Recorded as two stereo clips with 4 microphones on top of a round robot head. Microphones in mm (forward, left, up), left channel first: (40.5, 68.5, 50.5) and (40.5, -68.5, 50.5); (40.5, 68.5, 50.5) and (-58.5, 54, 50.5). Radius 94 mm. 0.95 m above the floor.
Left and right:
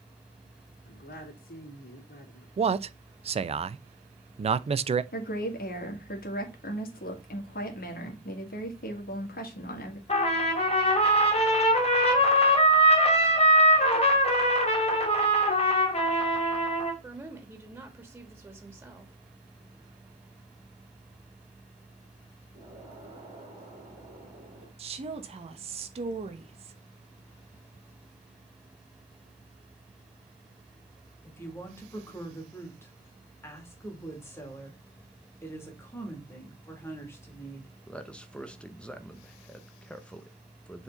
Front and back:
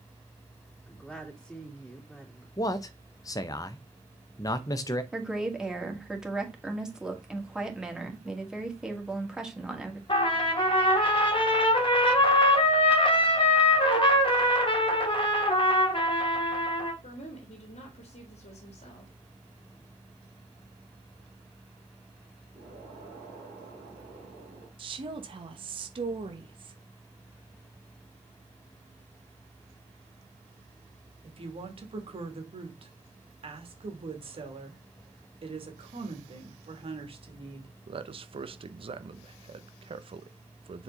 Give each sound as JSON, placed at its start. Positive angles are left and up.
{"t": 0.8, "sound": "a woman speaking", "azimuth_deg": 90, "distance_m": 2.5}
{"t": 2.6, "sound": "a man speaking", "azimuth_deg": -50, "distance_m": 0.6}
{"t": 5.1, "sound": "a woman speaking", "azimuth_deg": 105, "distance_m": 2.0}
{"t": 10.1, "sound": "a trumpet", "azimuth_deg": 45, "distance_m": 2.0}
{"t": 17.0, "sound": "a woman speaking", "azimuth_deg": -15, "distance_m": 1.6}
{"t": 22.6, "sound": "an explosion", "azimuth_deg": -155, "distance_m": 4.5}
{"t": 24.8, "sound": "a woman speaking", "azimuth_deg": -135, "distance_m": 1.1}
{"t": 31.2, "sound": "a woman speaking", "azimuth_deg": 165, "distance_m": 2.5}
{"t": 37.9, "sound": "a man speaking", "azimuth_deg": 170, "distance_m": 0.8}